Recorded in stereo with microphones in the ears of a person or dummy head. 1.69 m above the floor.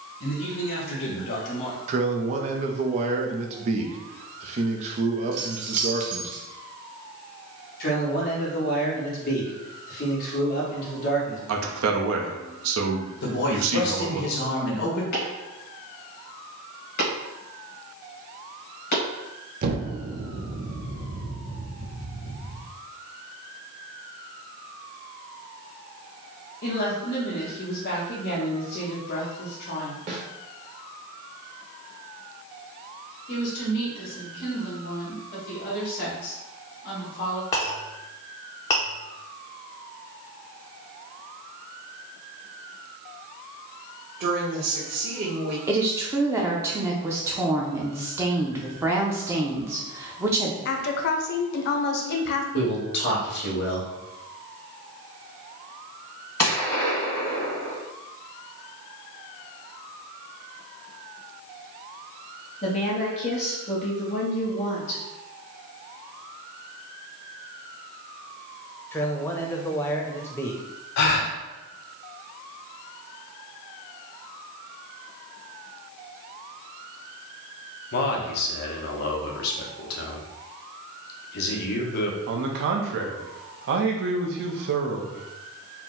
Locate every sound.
0.2 s a man speaking: 80° left, 1.4 m; by 1.8 s 30° left (ahead or behind), 0.9 m
1.9 s a man speaking: 40° right (ahead or behind), 0.6 m
5.3 s keys jangling: 35° right (ahead or behind), 0.7 m
7.8 s a man speaking: 50° left (ahead or behind), 1.8 m
11.5 s a man speaking: 85° right, 0.8 m
13.2 s a man speaking: 60° left (ahead or behind), 1.4 m
15.1 s chopping: 45° left (ahead or behind), 2 m
19.6 s an explosion: 55° right (ahead or behind), 0.7 m
26.6 s a woman speaking: 55° left (ahead or behind), 1.0 m
30.1 s a snare drum: 40° right (ahead or behind), 1.4 m
33.3 s a woman speaking: 55° left (ahead or behind), 2.0 m
37.5 s a clink: 20° left (ahead or behind), 0.7 m
44.2 s a woman speaking: 55° right (ahead or behind), 1.2 m
45.7 s a woman speaking: 10° right (ahead or behind), 0.7 m
50.6 s a woman speaking: 60° left (ahead or behind), 0.7 m
52.5 s a man speaking: 60° left (ahead or behind), 1.8 m
56.4 s a gunshot: 20° left (ahead or behind), 1.7 m
62.6 s a woman speaking: 40° left (ahead or behind), 1.0 m
68.9 s a man speaking: 15° left (ahead or behind), 0.6 m
71.0 s a gasp: 55° left (ahead or behind), 0.6 m
77.9 s a man speaking: 60° left (ahead or behind), 0.9 m
82.3 s a man speaking: 60° right (ahead or behind), 0.7 m